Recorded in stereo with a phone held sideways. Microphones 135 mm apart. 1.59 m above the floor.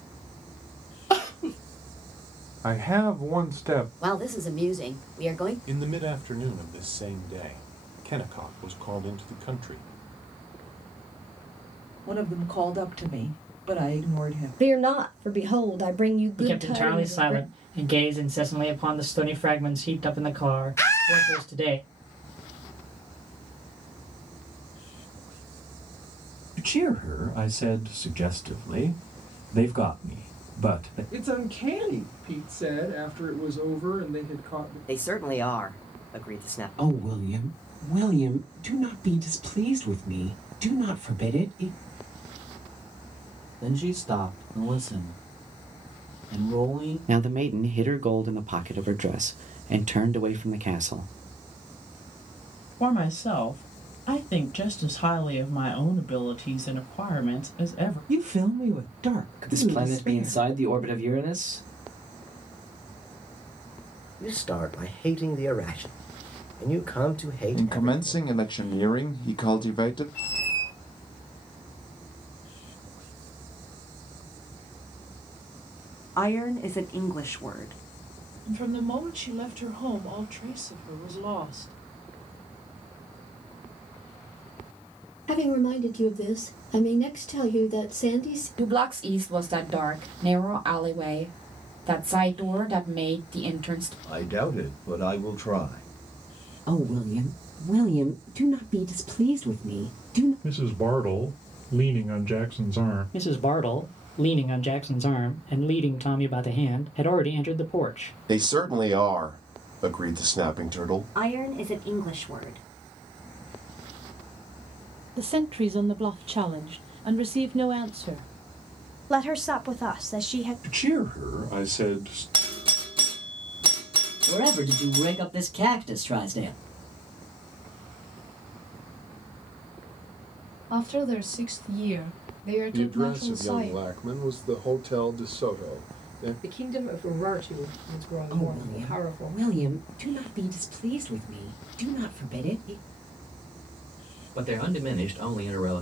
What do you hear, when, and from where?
1.1 s crying: 20° left (ahead or behind), 1.1 m
2.6 s a man speaking: 20° right (ahead or behind), 0.7 m
4.0 s a woman speaking: centre (ahead or behind), 0.8 m
5.7 s a man speaking: 40° right (ahead or behind), 0.6 m
12.1 s a woman speaking: 50° right (ahead or behind), 1.7 m
14.6 s a woman speaking: 60° right (ahead or behind), 0.7 m
16.4 s a man speaking: 35° right (ahead or behind), 1.3 m
20.8 s a scream: 20° left (ahead or behind), 0.6 m
26.6 s a man speaking: 80° right, 1.8 m
31.1 s a woman speaking: 40° right (ahead or behind), 1.1 m
34.9 s a man speaking: 15° left (ahead or behind), 0.6 m
36.8 s a woman speaking: 55° right (ahead or behind), 1.7 m
43.6 s a man speaking: 25° right (ahead or behind), 1.0 m
47.1 s a man speaking: 65° right (ahead or behind), 0.6 m
52.8 s a woman speaking: 60° left (ahead or behind), 1.1 m
58.1 s a woman speaking: 70° right (ahead or behind), 0.6 m
59.4 s a man speaking: 70° right (ahead or behind), 1.0 m
64.2 s a man speaking: 10° left (ahead or behind), 0.8 m
67.5 s a man speaking: 35° left (ahead or behind), 0.5 m
70.2 s a squeak: 15° left (ahead or behind), 1.0 m
76.2 s a woman speaking: 20° left (ahead or behind), 0.5 m
78.5 s a woman speaking: 65° right (ahead or behind), 1.6 m
85.3 s a woman speaking: 60° left (ahead or behind), 0.8 m
88.6 s a woman speaking: 40° right (ahead or behind), 1.2 m
94.0 s a man speaking: 20° left (ahead or behind), 0.8 m
96.7 s a woman speaking: 70° right (ahead or behind), 1.3 m
100.4 s a man speaking: 15° right (ahead or behind), 1.0 m
103.1 s a man speaking: 55° left (ahead or behind), 0.7 m
108.3 s a man speaking: 35° right (ahead or behind), 0.7 m
111.2 s a woman speaking: 25° right (ahead or behind), 1.6 m
115.2 s a woman speaking: 45° right (ahead or behind), 0.5 m
119.1 s a woman speaking: 5° right (ahead or behind), 0.6 m
120.6 s a man speaking: 70° right (ahead or behind), 1.4 m
122.3 s a doorbell: 40° right (ahead or behind), 0.8 m
124.3 s a man speaking: 40° right (ahead or behind), 1.2 m
130.7 s a woman speaking: 80° right, 1.8 m
132.7 s a man speaking: 40° right (ahead or behind), 0.7 m
136.4 s a woman speaking: 75° right (ahead or behind), 1.7 m
138.3 s a woman speaking: 80° right, 1.3 m
144.3 s a man speaking: 75° right (ahead or behind), 1.2 m